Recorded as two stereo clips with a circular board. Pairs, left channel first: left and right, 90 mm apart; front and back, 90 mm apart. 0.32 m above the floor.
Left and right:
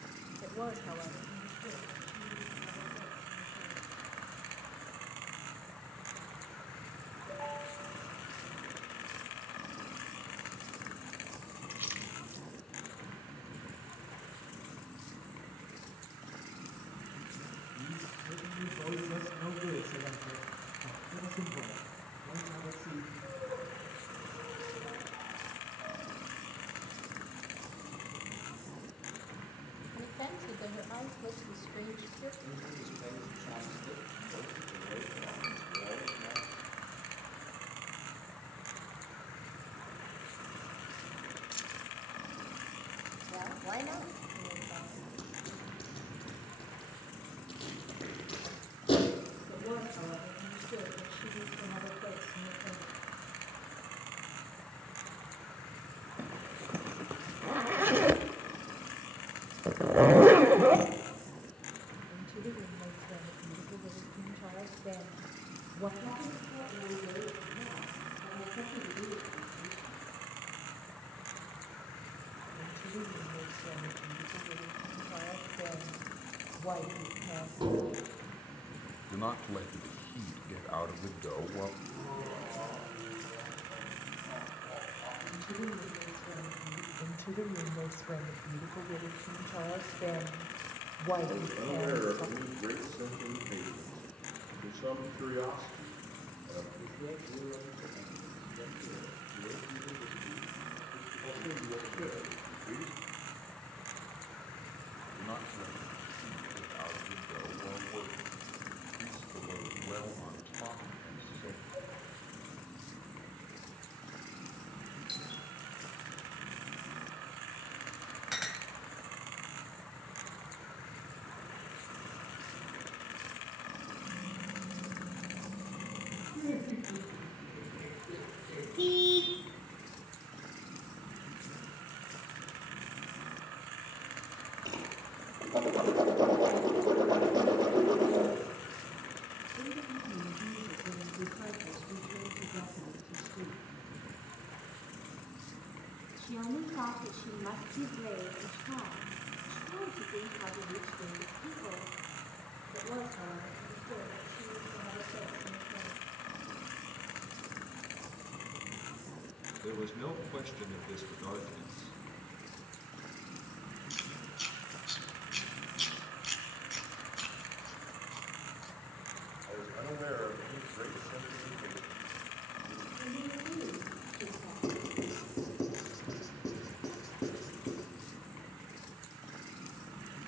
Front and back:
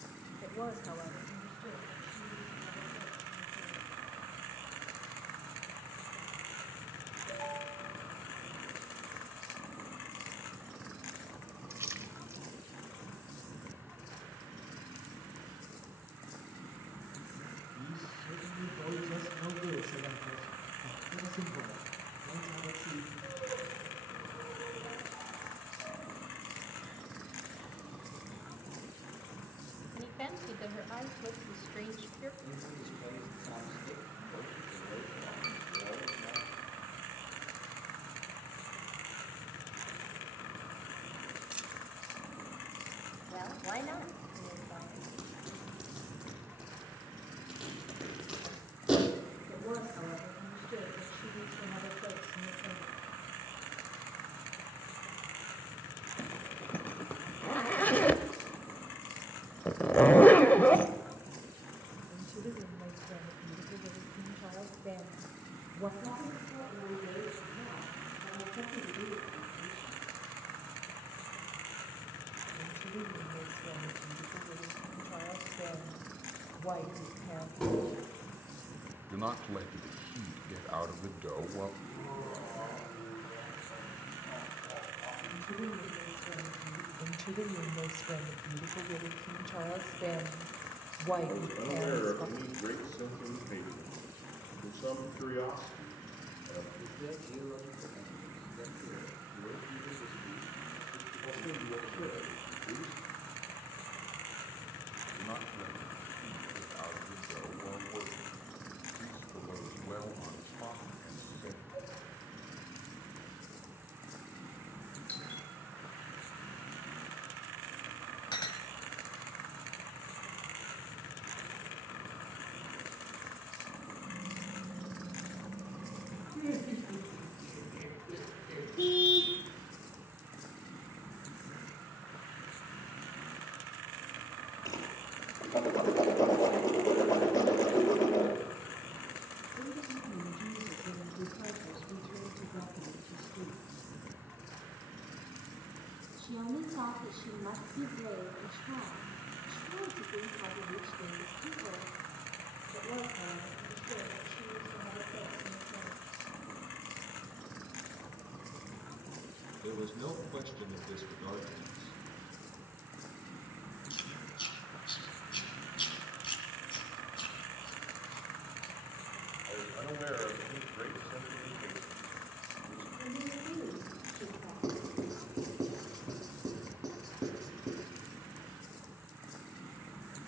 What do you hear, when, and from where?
0.4 s a woman speaking: 40° right, 1.2 m; by 4.0 s 105° left, 4.5 m
7.3 s a ringtone: 10° left, 1.6 m
11.7 s a splash: 140° right, 0.9 m
17.8 s a man speaking: 150° right, 2 m
23.2 s laughter: 80° right, 2 m
29.9 s a woman speaking: 75° left, 1.4 m
32.4 s a man speaking: straight ahead, 5.5 m
35.4 s tapping: straight ahead, 1.4 m
41.5 s a dropped coin: 105° left, 0.7 m
43.3 s a woman speaking: 60° right, 2 m
45.2 s tearing paper: 95° left, 6.5 m
49.5 s a woman speaking: 115° left, 4 m
56.2 s a zipper: 50° right, 0.9 m
62.1 s a woman speaking: 140° right, 0.9 m
66.0 s a woman speaking: 90° left, 6.5 m
72.6 s a woman speaking: 45° left, 1.6 m
77.6 s tapping: 80° right, 3 m
79.1 s a man speaking: 130° left, 0.9 m
81.8 s laughter: 15° left, 7 m
85.2 s a woman speaking: 65° left, 4.5 m
87.0 s a woman speaking: 80° left, 1.1 m
91.3 s a man speaking: 45° right, 4.5 m
96.8 s a man speaking: 85° left, 4 m
101.2 s a man speaking: 15° right, 5 m
105.2 s a man speaking: 40° left, 1.7 m
111.7 s a cowbell: 35° left, 1.4 m
115.1 s a doorbell: 65° right, 3.5 m
118.3 s a clink: 5° right, 1.1 m
124.0 s typing on a keyboard: 150° left, 3 m
126.3 s laughter: 95° left, 8 m
128.8 s a car horn: 45° right, 5 m
134.7 s a whoosh: 45° right, 5.5 m
139.6 s a woman speaking: 10° right, 3 m
146.2 s a woman speaking: 165° left, 3 m
152.7 s a woman speaking: 35° right, 4 m
159.6 s a man speaking: 175° right, 3 m
163.9 s chewing: straight ahead, 2.5 m
169.5 s a man speaking: 115° right, 1.8 m
173.0 s a woman speaking: 90° left, 8.5 m
174.6 s writing: 135° left, 3 m